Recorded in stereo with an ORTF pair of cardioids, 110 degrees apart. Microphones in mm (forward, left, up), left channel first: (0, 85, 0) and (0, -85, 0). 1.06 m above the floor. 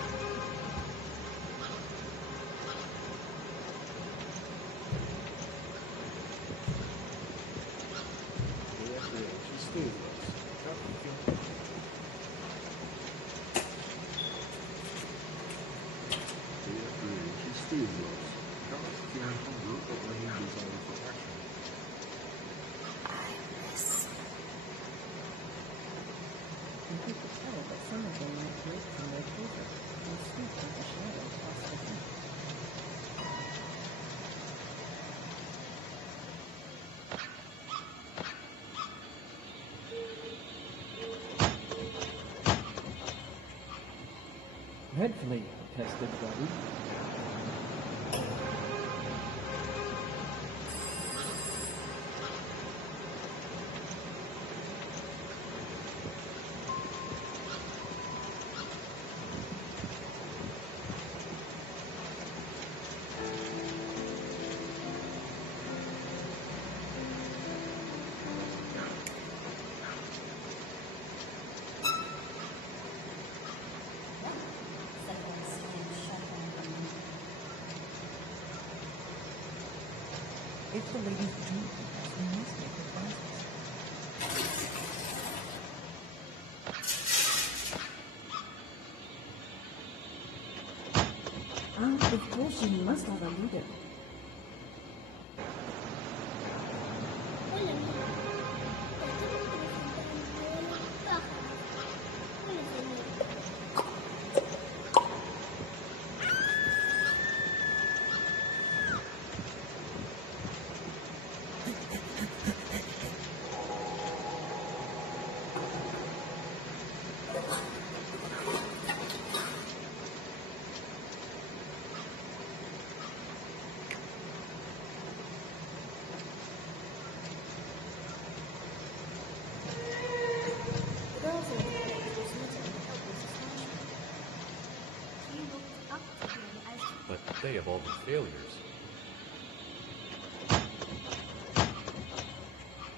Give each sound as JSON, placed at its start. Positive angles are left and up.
{"t": 0.8, "sound": "a cupboard door", "azimuth_deg": -50, "distance_m": 0.9}
{"t": 4.9, "sound": "a thud", "azimuth_deg": 70, "distance_m": 4.5}
{"t": 8.8, "sound": "a man speaking", "azimuth_deg": 55, "distance_m": 1.7}
{"t": 11.3, "sound": "a crack", "azimuth_deg": 50, "distance_m": 0.7}
{"t": 16.6, "sound": "a man speaking", "azimuth_deg": -10, "distance_m": 1.2}
{"t": 23.1, "sound": "whispering", "azimuth_deg": -15, "distance_m": 1.3}
{"t": 26.9, "sound": "a woman speaking", "azimuth_deg": -30, "distance_m": 0.7}
{"t": 33.2, "sound": "a piano", "azimuth_deg": 55, "distance_m": 4.0}
{"t": 39.9, "sound": "a bird", "azimuth_deg": -5, "distance_m": 1.8}
{"t": 44.9, "sound": "a man speaking", "azimuth_deg": -25, "distance_m": 0.7}
{"t": 48.1, "sound": "a clunk", "azimuth_deg": 65, "distance_m": 3.0}
{"t": 50.7, "sound": "a phone ringing", "azimuth_deg": 70, "distance_m": 4.5}
{"t": 56.7, "sound": "a piano", "azimuth_deg": 60, "distance_m": 1.4}
{"t": 59.5, "sound": "a thud", "azimuth_deg": 25, "distance_m": 2.5}
{"t": 63.2, "sound": "a piano", "azimuth_deg": 65, "distance_m": 1.0}
{"t": 69.1, "sound": "a finger snap", "azimuth_deg": -40, "distance_m": 1.3}
{"t": 71.8, "sound": "a violin", "azimuth_deg": 20, "distance_m": 0.9}
{"t": 74.2, "sound": "a woman speaking", "azimuth_deg": 45, "distance_m": 3.5}
{"t": 80.7, "sound": "a woman speaking", "azimuth_deg": -30, "distance_m": 1.4}
{"t": 84.2, "sound": "tearing paper", "azimuth_deg": 45, "distance_m": 1.2}
{"t": 86.8, "sound": "an explosion", "azimuth_deg": 55, "distance_m": 3.0}
{"t": 91.8, "sound": "a woman speaking", "azimuth_deg": 60, "distance_m": 1.1}
{"t": 97.5, "sound": "a child speaking", "azimuth_deg": 60, "distance_m": 2.5}
{"t": 103.2, "sound": "ticking", "azimuth_deg": 40, "distance_m": 0.9}
{"t": 106.2, "sound": "a scream", "azimuth_deg": 45, "distance_m": 1.0}
{"t": 111.7, "sound": "breathing", "azimuth_deg": -35, "distance_m": 0.7}
{"t": 113.3, "sound": "a whoosh", "azimuth_deg": 0, "distance_m": 1.4}
{"t": 115.5, "sound": "knocking", "azimuth_deg": 65, "distance_m": 4.5}
{"t": 117.3, "sound": "dishes clattering", "azimuth_deg": 25, "distance_m": 0.8}
{"t": 123.9, "sound": "a finger snap", "azimuth_deg": -50, "distance_m": 0.8}
{"t": 129.5, "sound": "a cat meowing", "azimuth_deg": 60, "distance_m": 4.5}
{"t": 131.1, "sound": "a woman speaking", "azimuth_deg": 0, "distance_m": 2.5}
{"t": 135.2, "sound": "a woman speaking", "azimuth_deg": -10, "distance_m": 2.5}
{"t": 137.1, "sound": "a man speaking", "azimuth_deg": -60, "distance_m": 0.8}